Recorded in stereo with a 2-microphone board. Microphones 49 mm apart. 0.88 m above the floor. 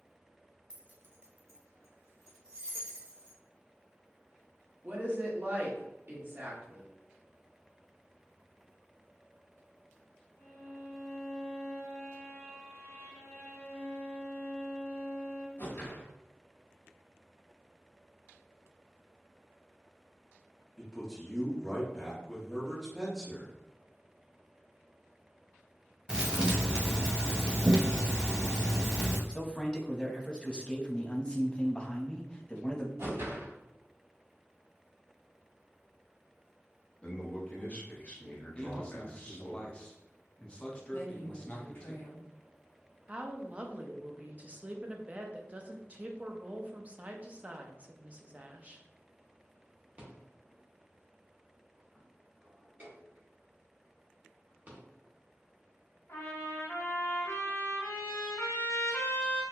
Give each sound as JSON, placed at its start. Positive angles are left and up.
{"t": 0.7, "sound": "keys jangling", "side_deg": -20, "distance_m": 0.6}
{"t": 4.8, "sound": "a woman speaking", "side_deg": -40, "distance_m": 1.1}
{"t": 10.4, "sound": "a violin", "side_deg": 60, "distance_m": 1.2}
{"t": 15.6, "sound": "a whoosh", "side_deg": 40, "distance_m": 2.0}
{"t": 20.8, "sound": "a man speaking", "side_deg": 0, "distance_m": 0.9}
{"t": 26.1, "sound": "a thud", "side_deg": -20, "distance_m": 1.2}
{"t": 29.3, "sound": "a man speaking", "side_deg": 20, "distance_m": 0.7}
{"t": 33.0, "sound": "a whoosh", "side_deg": -65, "distance_m": 1.9}
{"t": 37.0, "sound": "a man speaking", "side_deg": 30, "distance_m": 1.0}
{"t": 38.5, "sound": "a man speaking", "side_deg": 20, "distance_m": 0.8}
{"t": 40.9, "sound": "a woman speaking", "side_deg": 55, "distance_m": 1.2}
{"t": 43.1, "sound": "a woman speaking", "side_deg": -30, "distance_m": 0.5}
{"t": 50.0, "sound": "a rattle", "side_deg": -30, "distance_m": 1.2}
{"t": 56.1, "sound": "a trumpet", "side_deg": 75, "distance_m": 1.6}